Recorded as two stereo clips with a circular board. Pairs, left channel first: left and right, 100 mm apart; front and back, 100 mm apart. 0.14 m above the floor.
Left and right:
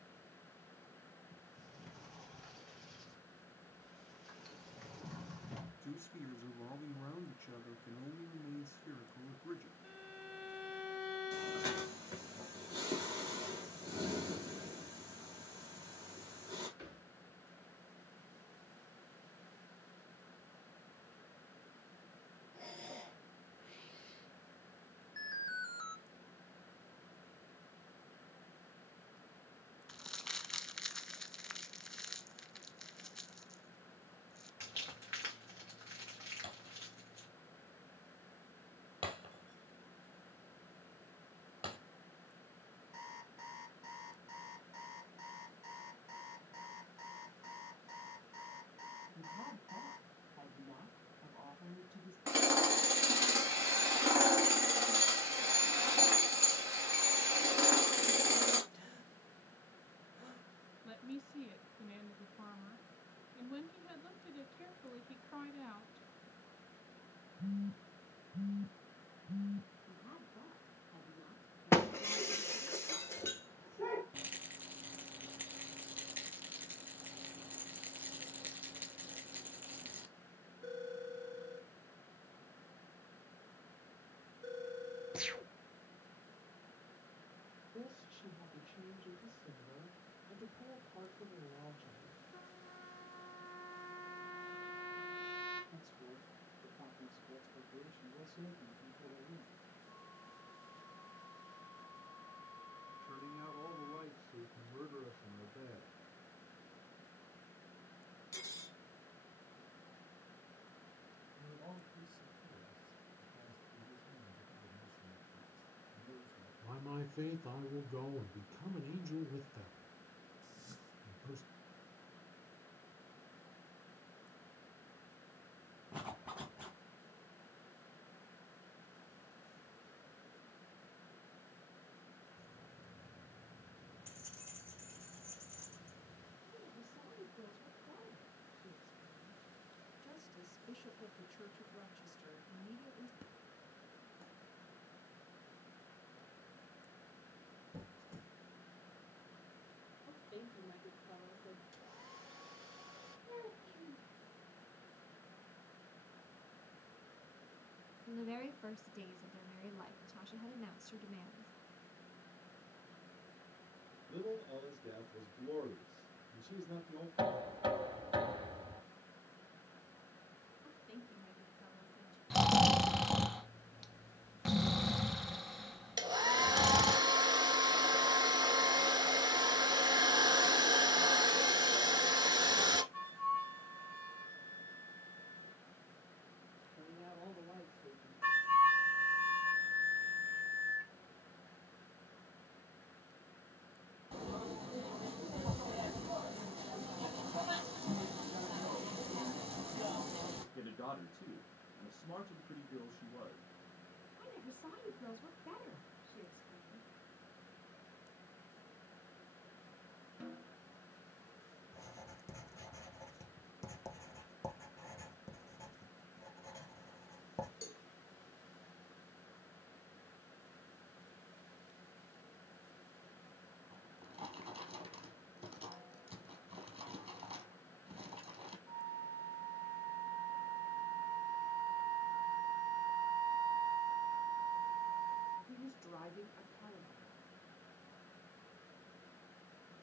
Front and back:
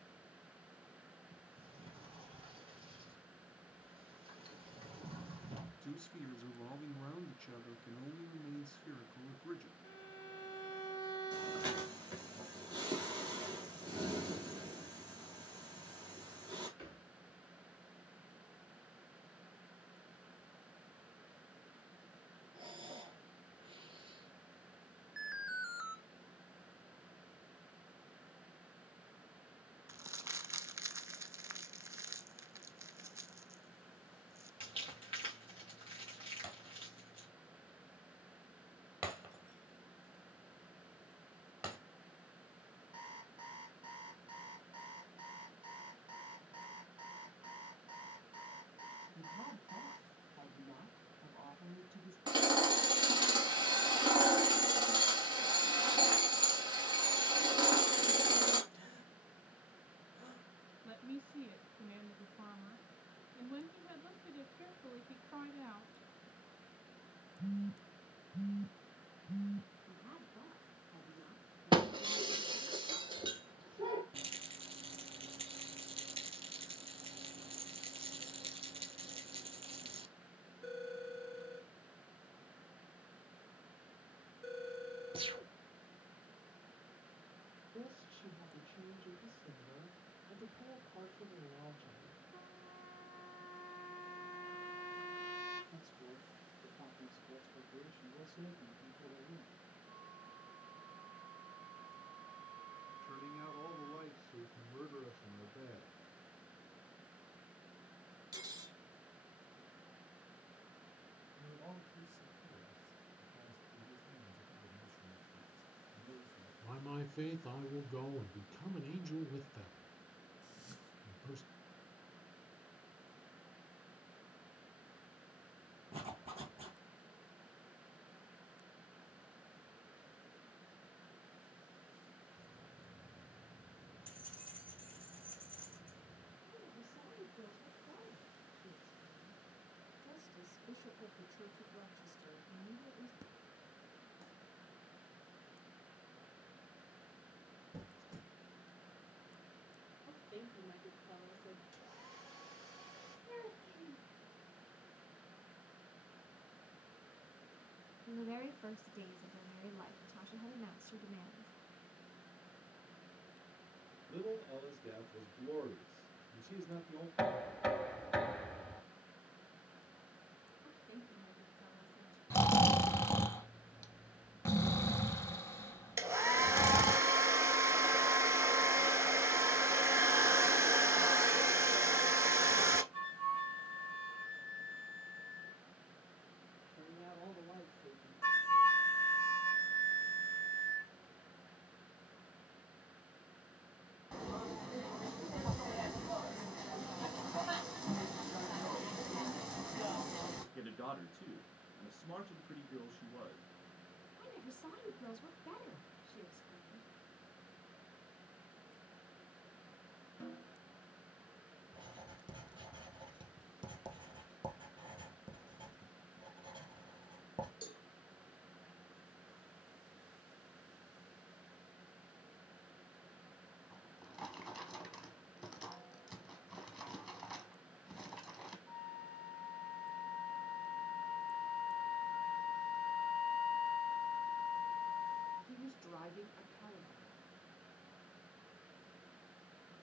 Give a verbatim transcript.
Two spheres revolving around each other can only remain spherical if rigid. You had that, had you not, of offering it to this... Let me see it, commanded the farmer, and when he had looked at it carefully, he cried out. You had that, had you not, of offering it to this... This should have been changed into silver and to cool parts of the lodging. Henceforth, the contents of expectoration will save him from total ruin. Turning out all the lights so he can murder us in our bed. You have all the priests of Paris, the past previous names of the witness and the priests. By my faith, I will go and become an angel with them. In person. Oh, the Sally fills with quiet, she exclaimed. Justus, Bishop of the Church of Rochester, immediately... Thank you, my good fellow, said From the very first days of their married life, Natasha had announced her demands. Little Ella's death was glorious, and she is not the only... Oh, thank you, my good fellow, said daughter, too, and a smart and pretty girl she was. I never saw you girls work better, she exclaimed. Driving a caravan.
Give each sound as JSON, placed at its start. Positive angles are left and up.
{"t": 1.3, "sound": "a sliding door", "azimuth_deg": 175, "distance_m": 2.0}
{"t": 5.8, "sound": "a man speaking", "azimuth_deg": 70, "distance_m": 1.2}
{"t": 9.8, "sound": "a violin", "azimuth_deg": 5, "distance_m": 1.4}
{"t": 11.3, "sound": "breathing", "azimuth_deg": -140, "distance_m": 2.5}
{"t": 16.8, "sound": "a thud", "azimuth_deg": -145, "distance_m": 4.0}
{"t": 22.5, "sound": "breathing", "azimuth_deg": 165, "distance_m": 1.9}
{"t": 25.2, "sound": "an alarm", "azimuth_deg": 100, "distance_m": 1.4}
{"t": 29.9, "sound": "crumpling", "azimuth_deg": 165, "distance_m": 0.6}
{"t": 34.6, "sound": "crumpling", "azimuth_deg": -155, "distance_m": 3.5}
{"t": 36.4, "sound": "breaking glass", "azimuth_deg": -115, "distance_m": 2.0}
{"t": 42.9, "sound": "an alarm clock", "azimuth_deg": -150, "distance_m": 2.0}
{"t": 49.1, "sound": "a woman speaking", "azimuth_deg": -165, "distance_m": 4.5}
{"t": 52.3, "sound": "hammering", "azimuth_deg": -145, "distance_m": 1.9}
{"t": 58.7, "sound": "a gasp", "azimuth_deg": -170, "distance_m": 4.0}
{"t": 60.8, "sound": "a woman speaking", "azimuth_deg": -160, "distance_m": 1.1}
{"t": 67.4, "sound": "a phone buzzing", "azimuth_deg": -85, "distance_m": 1.3}
{"t": 69.9, "sound": "a woman speaking", "azimuth_deg": 120, "distance_m": 2.0}
{"t": 71.7, "sound": "breaking glass", "azimuth_deg": 150, "distance_m": 0.9}
{"t": 74.1, "sound": "a rattle", "azimuth_deg": -160, "distance_m": 0.5}
{"t": 80.6, "sound": "a phone ringing", "azimuth_deg": -90, "distance_m": 1.0}
{"t": 85.1, "sound": "a gunshot", "azimuth_deg": -170, "distance_m": 0.5}
{"t": 87.7, "sound": "a woman speaking", "azimuth_deg": -170, "distance_m": 4.0}
{"t": 92.3, "sound": "a trumpet", "azimuth_deg": 115, "distance_m": 2.5}
{"t": 95.7, "sound": "a man speaking", "azimuth_deg": -140, "distance_m": 4.0}
{"t": 99.8, "sound": "a flute", "azimuth_deg": -120, "distance_m": 3.5}
{"t": 103.0, "sound": "a man speaking", "azimuth_deg": -105, "distance_m": 1.4}
{"t": 108.3, "sound": "cutlery clinking", "azimuth_deg": 140, "distance_m": 1.5}
{"t": 111.4, "sound": "a man speaking", "azimuth_deg": -115, "distance_m": 2.5}
{"t": 116.6, "sound": "a man speaking", "azimuth_deg": -80, "distance_m": 1.2}
{"t": 120.4, "sound": "a whoosh", "azimuth_deg": -100, "distance_m": 2.0}
{"t": 125.9, "sound": "a zipper", "azimuth_deg": -170, "distance_m": 2.5}
{"t": 132.4, "sound": "keys jangling", "azimuth_deg": -155, "distance_m": 4.5}
{"t": 136.5, "sound": "a woman speaking", "azimuth_deg": -140, "distance_m": 3.5}
{"t": 140.0, "sound": "a woman speaking", "azimuth_deg": 180, "distance_m": 1.5}
{"t": 143.2, "sound": "an explosion", "azimuth_deg": -145, "distance_m": 1.0}
{"t": 147.7, "sound": "a squeak", "azimuth_deg": -140, "distance_m": 1.5}
{"t": 150.1, "sound": "a woman speaking", "azimuth_deg": 120, "distance_m": 3.0}
{"t": 151.7, "sound": "a hair dryer", "azimuth_deg": -140, "distance_m": 3.5}
{"t": 153.3, "sound": "a child speaking", "azimuth_deg": -95, "distance_m": 1.4}
{"t": 158.1, "sound": "a woman speaking", "azimuth_deg": 170, "distance_m": 1.1}
{"t": 164.1, "sound": "a man speaking", "azimuth_deg": -125, "distance_m": 2.5}
{"t": 167.2, "sound": "knocking", "azimuth_deg": -85, "distance_m": 1.3}
{"t": 170.6, "sound": "a woman speaking", "azimuth_deg": -170, "distance_m": 1.7}
{"t": 172.3, "sound": "snoring", "azimuth_deg": 0, "distance_m": 0.6}
{"t": 176.0, "sound": "a hair dryer", "azimuth_deg": -120, "distance_m": 0.6}
{"t": 182.9, "sound": "a flute", "azimuth_deg": -160, "distance_m": 5.0}
{"t": 186.7, "sound": "a man speaking", "azimuth_deg": -165, "distance_m": 3.0}
{"t": 188.2, "sound": "a flute", "azimuth_deg": -40, "distance_m": 0.6}
{"t": 194.1, "sound": "frying", "azimuth_deg": -100, "distance_m": 1.7}
{"t": 200.6, "sound": "a man speaking", "azimuth_deg": 85, "distance_m": 1.5}
{"t": 204.2, "sound": "a woman speaking", "azimuth_deg": 60, "distance_m": 1.4}
{"t": 210.2, "sound": "a snare drum", "azimuth_deg": -25, "distance_m": 1.4}
{"t": 211.7, "sound": "writing", "azimuth_deg": 145, "distance_m": 1.6}
{"t": 217.6, "sound": "a cowbell", "azimuth_deg": 30, "distance_m": 2.0}
{"t": 223.7, "sound": "a drawer", "azimuth_deg": -95, "distance_m": 1.4}
{"t": 228.7, "sound": "a flute", "azimuth_deg": -90, "distance_m": 1.7}
{"t": 235.5, "sound": "a woman speaking", "azimuth_deg": 75, "distance_m": 1.6}